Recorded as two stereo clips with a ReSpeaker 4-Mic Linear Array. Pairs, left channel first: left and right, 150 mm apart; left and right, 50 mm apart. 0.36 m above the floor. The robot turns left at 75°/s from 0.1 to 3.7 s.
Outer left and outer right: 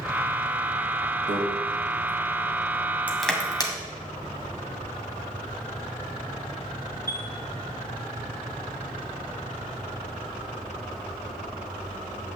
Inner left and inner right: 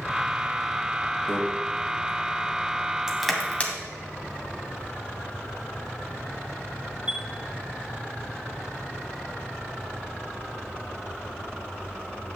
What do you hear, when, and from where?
1.3 s a microwave: 65° left (ahead or behind), 2 m
3.1 s crushing: 10° right (ahead or behind), 1.3 m; by 3.7 s 35° left (ahead or behind), 1.3 m
7.1 s a chime: 30° right (ahead or behind), 1.4 m